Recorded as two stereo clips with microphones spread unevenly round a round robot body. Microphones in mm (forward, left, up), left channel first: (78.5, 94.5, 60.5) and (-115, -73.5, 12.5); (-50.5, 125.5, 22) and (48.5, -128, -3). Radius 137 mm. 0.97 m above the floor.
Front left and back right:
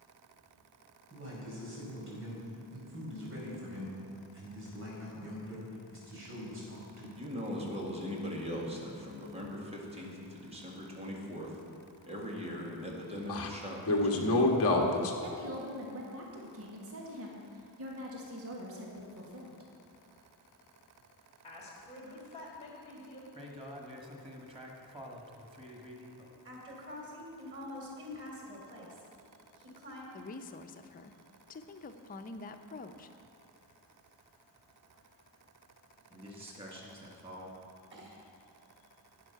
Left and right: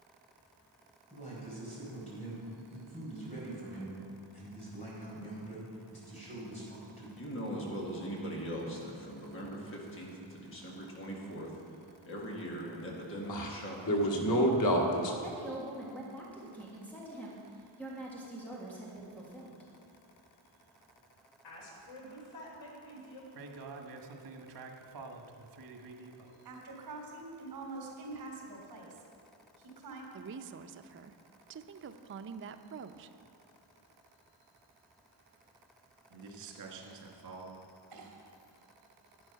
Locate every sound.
1.1 s a man speaking: straight behind, 4.5 m
7.2 s a man speaking: 160° left, 2 m
13.3 s a man speaking: 80° left, 1.6 m
15.2 s a woman speaking: 160° right, 1.6 m
21.4 s a woman speaking: 110° left, 3.5 m
23.4 s a man speaking: 70° right, 1.5 m
26.4 s a woman speaking: 90° right, 3 m
30.1 s a woman speaking: 25° right, 0.5 m
36.1 s a man speaking: 75° right, 2 m
37.9 s a clink: 90° right, 2.5 m